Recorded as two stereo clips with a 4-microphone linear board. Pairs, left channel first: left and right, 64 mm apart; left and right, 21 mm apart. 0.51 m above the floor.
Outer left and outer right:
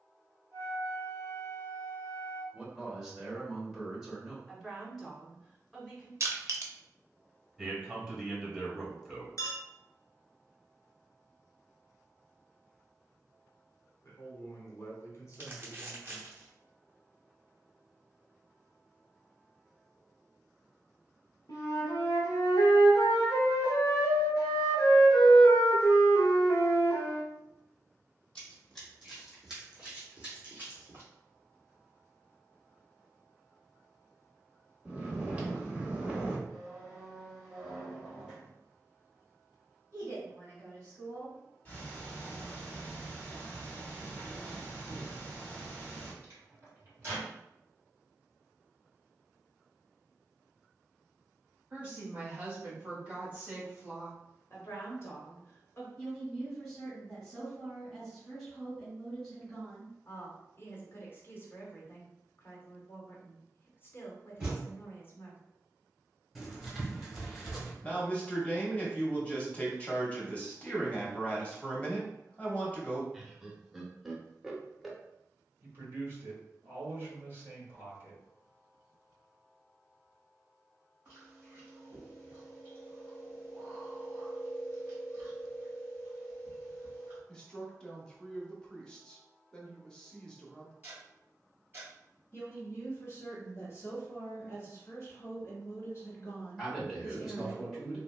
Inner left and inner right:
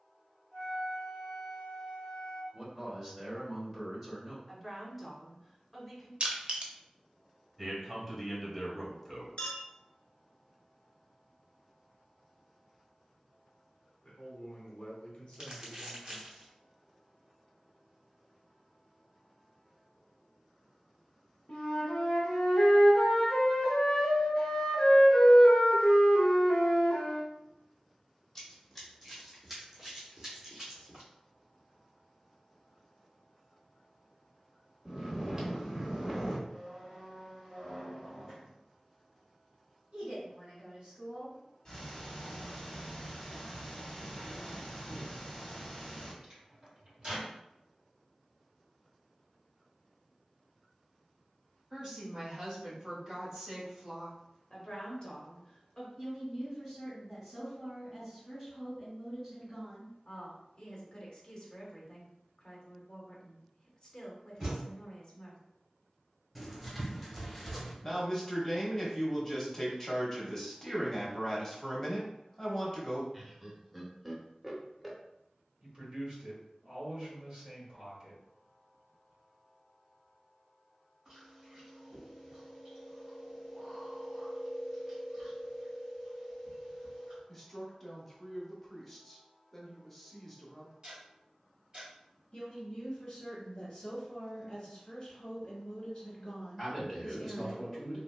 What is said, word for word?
What law is there among birds or no? A brown dog only can... They had come to the end of their rope, though. The old woman gladly consents to the entrance. He didn't want to go to school. Percy, my husband, for God's sake, flock. A brown dog. Oh. He only knew for certain that so far as his first hope and motives had gone... Ah, he has a good excuse for everything, cried Lord Warburton, still with his sonorous mirth. Now, Mister Damon, if you will just take charge of the steering apparatus for a minute, I want to go... He produced it, always from the same pocket. He struck down three of the priests. Then he was seized around the... He only knew for certain that so far as his first hope and motives had gone... Anna, det høres snart fra tur.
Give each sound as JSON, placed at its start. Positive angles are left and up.
{"t": 0.5, "sound": "a flute", "side_deg": -30, "distance_m": 2.0}
{"t": 2.5, "sound": "a man speaking", "side_deg": -10, "distance_m": 1.6}
{"t": 4.5, "sound": "a woman speaking", "side_deg": 0, "distance_m": 0.9}
{"t": 6.2, "sound": "crushing", "side_deg": -50, "distance_m": 0.5}
{"t": 7.6, "sound": "a man speaking", "side_deg": -15, "distance_m": 1.1}
{"t": 9.4, "sound": "a clink", "side_deg": 50, "distance_m": 0.7}
{"t": 14.0, "sound": "a man speaking", "side_deg": 50, "distance_m": 1.0}
{"t": 15.3, "sound": "crumpling", "side_deg": -35, "distance_m": 0.9}
{"t": 21.5, "sound": "a flute", "side_deg": 55, "distance_m": 0.9}
{"t": 28.4, "sound": "running footsteps", "side_deg": 15, "distance_m": 1.2}
{"t": 34.9, "sound": "snoring", "side_deg": -20, "distance_m": 0.8}
{"t": 36.5, "sound": "a squeak", "side_deg": -15, "distance_m": 1.7}
{"t": 39.9, "sound": "a woman speaking", "side_deg": -45, "distance_m": 1.5}
{"t": 41.6, "sound": "ticking", "side_deg": 25, "distance_m": 1.5}
{"t": 46.2, "sound": "a microwave", "side_deg": -35, "distance_m": 1.9}
{"t": 51.7, "sound": "a woman speaking", "side_deg": -25, "distance_m": 2.0}
{"t": 54.5, "sound": "a woman speaking", "side_deg": 40, "distance_m": 1.2}
{"t": 56.0, "sound": "a woman speaking", "side_deg": -5, "distance_m": 1.8}
{"t": 60.0, "sound": "a woman speaking", "side_deg": 30, "distance_m": 1.2}
{"t": 64.4, "sound": "a thud", "side_deg": -15, "distance_m": 1.9}
{"t": 66.3, "sound": "writing", "side_deg": -5, "distance_m": 1.2}
{"t": 67.8, "sound": "a man speaking", "side_deg": 20, "distance_m": 0.9}
{"t": 73.1, "sound": "laughter", "side_deg": -5, "distance_m": 0.7}
{"t": 75.6, "sound": "a man speaking", "side_deg": -35, "distance_m": 1.5}
{"t": 81.0, "sound": "chewing", "side_deg": -30, "distance_m": 1.9}
{"t": 87.3, "sound": "a woman speaking", "side_deg": 10, "distance_m": 0.7}
{"t": 90.8, "sound": "ticking", "side_deg": -30, "distance_m": 1.9}
{"t": 92.3, "sound": "a woman speaking", "side_deg": 40, "distance_m": 1.5}
{"t": 96.6, "sound": "a man speaking", "side_deg": -5, "distance_m": 1.8}